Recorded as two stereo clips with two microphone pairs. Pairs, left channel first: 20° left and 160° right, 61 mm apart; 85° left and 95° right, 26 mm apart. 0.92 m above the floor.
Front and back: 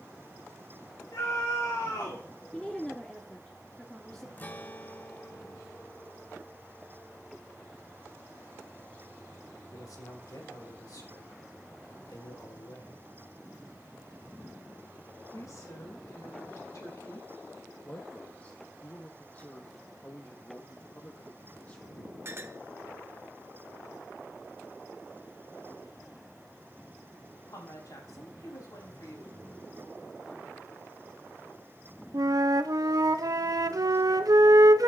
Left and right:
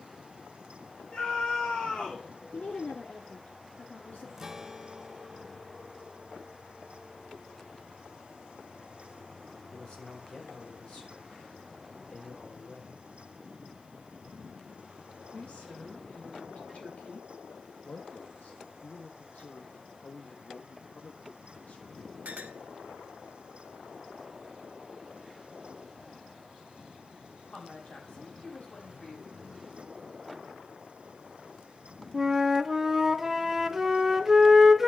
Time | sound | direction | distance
1.1 | a scream | 40° left | 2.5 m
2.5 | a woman speaking | 100° left | 1.6 m
4.4 | a guitar | 30° right | 0.8 m
9.7 | a man speaking | 25° left | 4.5 m
15.3 | a woman speaking | 45° left | 4.5 m
17.8 | a man speaking | 80° left | 1.3 m
22.2 | a clink | 115° right | 1.2 m
27.5 | a woman speaking | 35° left | 6 m
32.1 | a flute | 175° right | 0.7 m